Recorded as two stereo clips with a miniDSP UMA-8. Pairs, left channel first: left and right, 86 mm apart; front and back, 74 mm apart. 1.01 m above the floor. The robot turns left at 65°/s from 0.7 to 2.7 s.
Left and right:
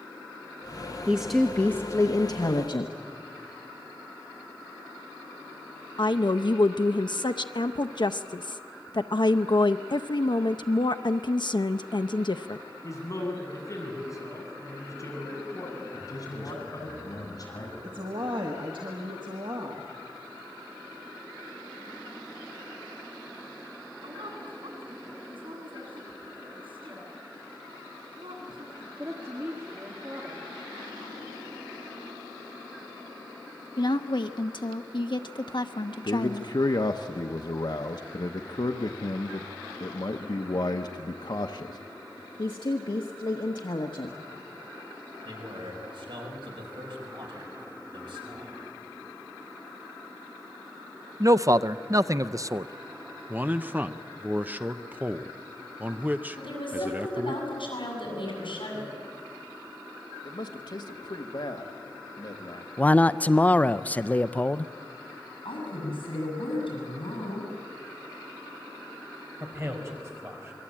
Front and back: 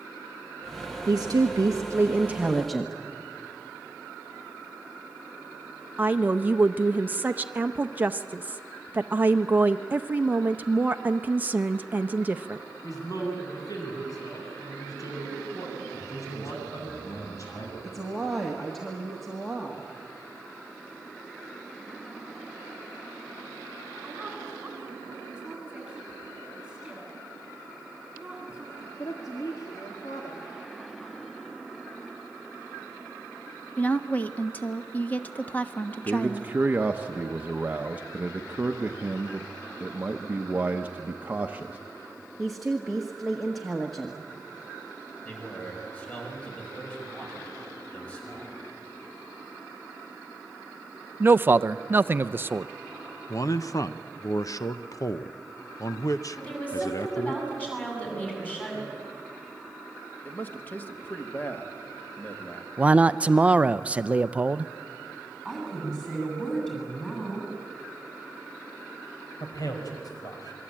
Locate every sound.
1.1 s a woman speaking: 165° right, 1.2 m; by 3.0 s 90° left, 1.2 m
6.0 s a woman speaking: 115° left, 0.6 m
12.8 s a man speaking: 35° left, 7 m
15.9 s a man speaking: 45° left, 7.5 m
17.8 s a woman speaking: 85° right, 2 m
24.0 s a woman speaking: 100° right, 9 m
29.0 s a woman speaking: 30° right, 2.5 m
33.8 s a woman speaking: 70° left, 1.3 m
36.0 s a man speaking: 115° left, 0.9 m
42.4 s a woman speaking: 90° left, 1.4 m
45.2 s a man speaking: 70° right, 6 m
51.2 s a man speaking: 125° right, 0.5 m
53.3 s a man speaking: 25° right, 0.8 m
56.4 s a woman speaking: 70° left, 8 m
60.2 s a man speaking: 65° left, 1.8 m
62.8 s a man speaking: 135° left, 0.5 m
65.5 s a woman speaking: 80° left, 8 m
69.4 s a man speaking: 30° right, 4.5 m